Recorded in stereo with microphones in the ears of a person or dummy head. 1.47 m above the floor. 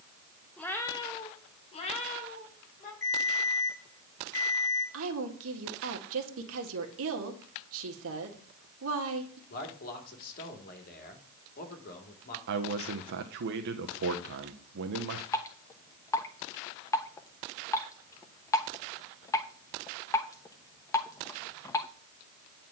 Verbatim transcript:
I won't give you up just because you're ill, she said. Why? Large blocks of stone lay there, overgrown with moss. I was infatuated aforetime, when in my...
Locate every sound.
0.6 s a cat meowing: 10° left (ahead or behind), 1.3 m; by 2.9 s 45° left (ahead or behind), 3 m
3.0 s a ringtone: 20° left (ahead or behind), 5 m
4.9 s a woman speaking: 75° right (ahead or behind), 1.7 m
9.5 s a man speaking: 50° left (ahead or behind), 3 m
12.5 s a man speaking: 65° right (ahead or behind), 0.9 m
15.3 s dripping: 15° left (ahead or behind), 0.9 m